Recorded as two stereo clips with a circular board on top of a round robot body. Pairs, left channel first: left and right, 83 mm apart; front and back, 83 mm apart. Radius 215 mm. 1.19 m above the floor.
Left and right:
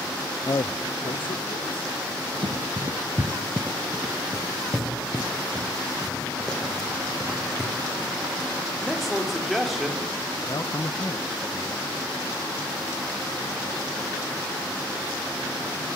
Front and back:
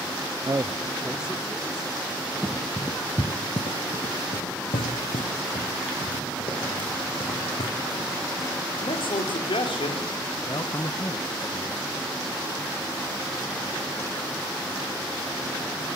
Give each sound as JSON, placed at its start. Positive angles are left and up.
{"t": 0.5, "sound": "a man speaking", "azimuth_deg": 145, "distance_m": 0.5}
{"t": 2.4, "sound": "running footsteps", "azimuth_deg": -90, "distance_m": 1.2}
{"t": 8.8, "sound": "a man speaking", "azimuth_deg": 0, "distance_m": 5.5}
{"t": 10.5, "sound": "a man speaking", "azimuth_deg": 45, "distance_m": 1.6}